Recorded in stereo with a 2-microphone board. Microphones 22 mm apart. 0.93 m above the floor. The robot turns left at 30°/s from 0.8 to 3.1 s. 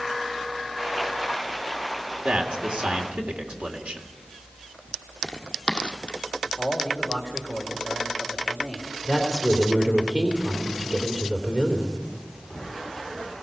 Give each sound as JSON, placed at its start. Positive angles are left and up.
{"t": 2.2, "sound": "a man speaking", "side_deg": -70, "distance_m": 2.5}
{"t": 5.2, "sound": "footsteps", "side_deg": 20, "distance_m": 2.0}
{"t": 6.6, "sound": "a man speaking", "side_deg": 0, "distance_m": 3.0}
{"t": 9.1, "sound": "a woman speaking", "side_deg": -60, "distance_m": 3.0}